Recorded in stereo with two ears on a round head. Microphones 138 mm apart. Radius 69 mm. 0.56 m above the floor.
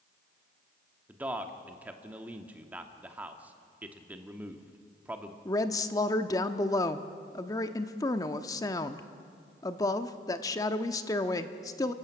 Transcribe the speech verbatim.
The dog had been kept in a lean-to back of the house. It had been removed, probably... Red slaughtered down below, a very inferno of sound. Above, that shadowy stairway, still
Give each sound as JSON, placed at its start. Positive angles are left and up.
{"t": 1.1, "sound": "a man speaking", "side_deg": -10, "distance_m": 1.2}
{"t": 5.5, "sound": "a woman speaking", "side_deg": 25, "distance_m": 0.8}